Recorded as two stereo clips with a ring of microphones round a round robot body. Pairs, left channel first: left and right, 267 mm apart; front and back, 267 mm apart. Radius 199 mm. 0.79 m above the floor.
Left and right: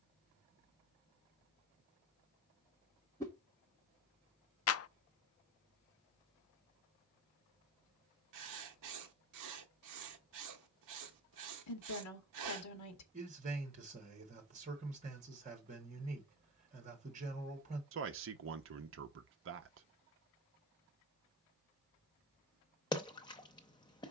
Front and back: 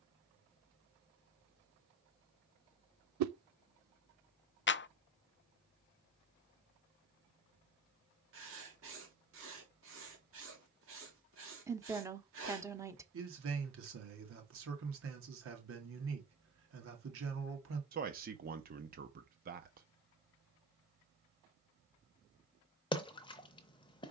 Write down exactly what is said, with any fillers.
Inferno, Canto ninth. It is vain to say that the circumstances have been unique, and that the general principle... So I seek one to interpret that.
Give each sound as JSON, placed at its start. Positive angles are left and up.
{"t": 3.2, "sound": "a whoosh", "azimuth_deg": 170, "distance_m": 0.5}
{"t": 4.7, "sound": "a clap", "azimuth_deg": 55, "distance_m": 0.5}
{"t": 8.3, "sound": "writing", "azimuth_deg": -120, "distance_m": 0.7}
{"t": 11.7, "sound": "a woman speaking", "azimuth_deg": 100, "distance_m": 1.5}
{"t": 13.1, "sound": "a man speaking", "azimuth_deg": -150, "distance_m": 1.6}
{"t": 17.9, "sound": "a man speaking", "azimuth_deg": -125, "distance_m": 0.7}
{"t": 22.9, "sound": "a splash", "azimuth_deg": 40, "distance_m": 0.5}